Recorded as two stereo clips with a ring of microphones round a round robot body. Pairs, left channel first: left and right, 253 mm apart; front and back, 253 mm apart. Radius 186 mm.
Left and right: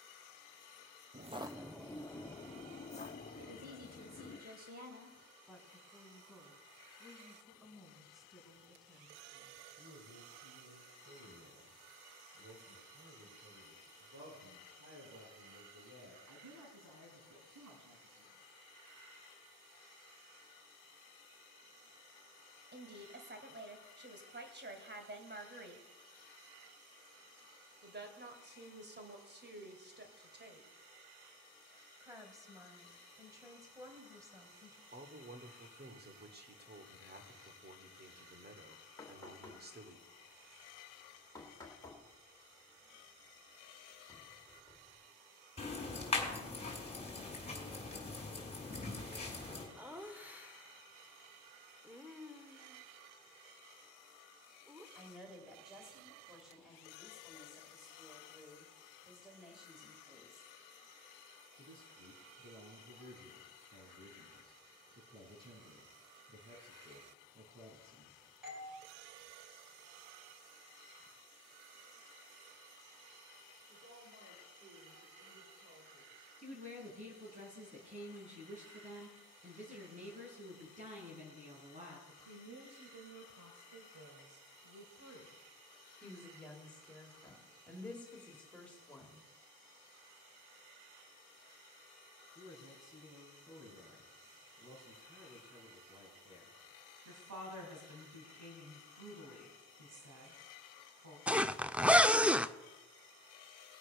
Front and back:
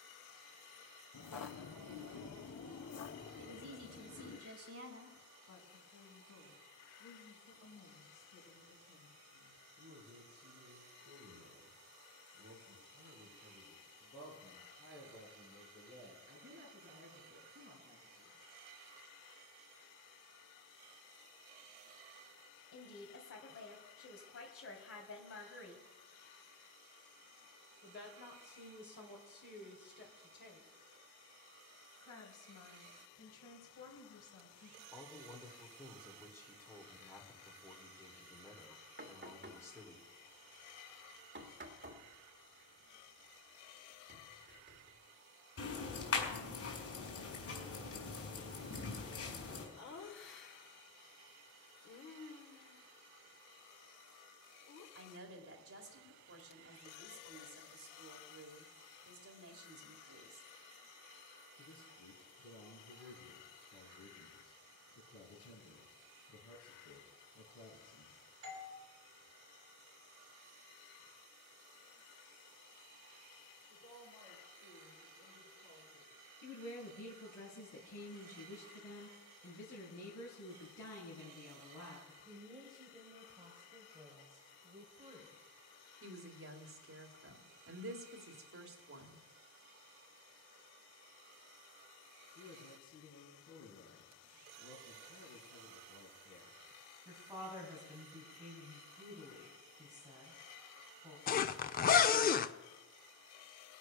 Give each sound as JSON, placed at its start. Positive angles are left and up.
{"t": 1.1, "sound": "footsteps", "azimuth_deg": -30, "distance_m": 1.0}
{"t": 3.4, "sound": "a woman speaking", "azimuth_deg": -145, "distance_m": 2.0}
{"t": 5.5, "sound": "a woman speaking", "azimuth_deg": 0, "distance_m": 4.0}
{"t": 9.8, "sound": "a man speaking", "azimuth_deg": -135, "distance_m": 2.5}
{"t": 14.0, "sound": "a man speaking", "azimuth_deg": -60, "distance_m": 7.0}
{"t": 16.3, "sound": "a man speaking", "azimuth_deg": -115, "distance_m": 4.0}
{"t": 22.7, "sound": "a woman speaking", "azimuth_deg": -45, "distance_m": 2.5}
{"t": 27.8, "sound": "a woman speaking", "azimuth_deg": -50, "distance_m": 2.5}
{"t": 32.0, "sound": "a woman speaking", "azimuth_deg": -15, "distance_m": 3.5}
{"t": 34.9, "sound": "a man speaking", "azimuth_deg": -75, "distance_m": 1.7}
{"t": 39.0, "sound": "knocking", "azimuth_deg": 165, "distance_m": 1.5}
{"t": 45.6, "sound": "ticking", "azimuth_deg": 25, "distance_m": 4.5}
{"t": 49.8, "sound": "laughter", "azimuth_deg": -10, "distance_m": 1.3}
{"t": 55.0, "sound": "a woman speaking", "azimuth_deg": 180, "distance_m": 2.0}
{"t": 61.6, "sound": "a man speaking", "azimuth_deg": -40, "distance_m": 5.0}
{"t": 68.4, "sound": "a doorbell", "azimuth_deg": 180, "distance_m": 2.5}
{"t": 73.7, "sound": "a woman speaking", "azimuth_deg": -45, "distance_m": 8.5}
{"t": 76.4, "sound": "a woman speaking", "azimuth_deg": -30, "distance_m": 4.0}
{"t": 82.1, "sound": "a woman speaking", "azimuth_deg": -105, "distance_m": 1.9}
{"t": 86.0, "sound": "a woman speaking", "azimuth_deg": 175, "distance_m": 1.8}
{"t": 92.3, "sound": "a man speaking", "azimuth_deg": -15, "distance_m": 4.0}
{"t": 97.0, "sound": "a woman speaking", "azimuth_deg": -95, "distance_m": 3.5}
{"t": 101.3, "sound": "a zipper", "azimuth_deg": -5, "distance_m": 0.6}